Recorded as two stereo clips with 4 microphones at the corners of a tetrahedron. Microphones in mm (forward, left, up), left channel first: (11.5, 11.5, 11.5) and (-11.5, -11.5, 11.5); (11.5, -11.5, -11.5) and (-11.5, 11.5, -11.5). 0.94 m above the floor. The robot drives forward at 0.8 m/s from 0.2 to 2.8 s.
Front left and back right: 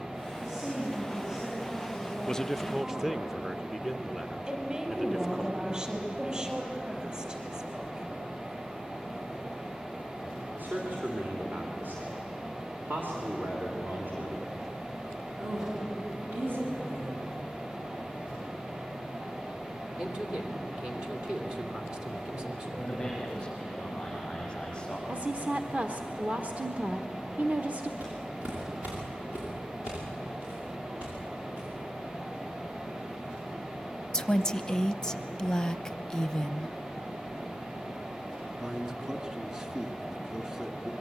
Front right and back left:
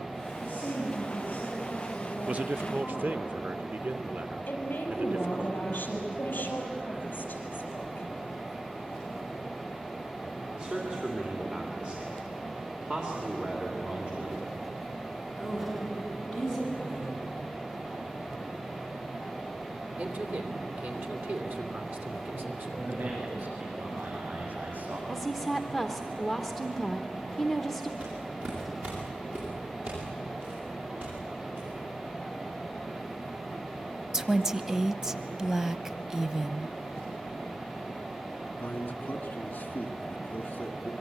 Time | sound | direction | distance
0.4 | a woman speaking | 70° right | 8 m
2.3 | a man speaking | 100° left | 0.5 m
4.5 | a woman speaking | 70° right | 5.5 m
10.6 | a man speaking | 160° right | 3 m
15.4 | a woman speaking | 135° right | 9 m
20.0 | a man speaking | 155° left | 3 m
22.8 | a man speaking | 105° left | 6.5 m
25.1 | a woman speaking | 130° right | 1.0 m
28.0 | footsteps | straight behind | 8 m
34.1 | a woman speaking | 80° left | 0.7 m
38.6 | a man speaking | 70° right | 2 m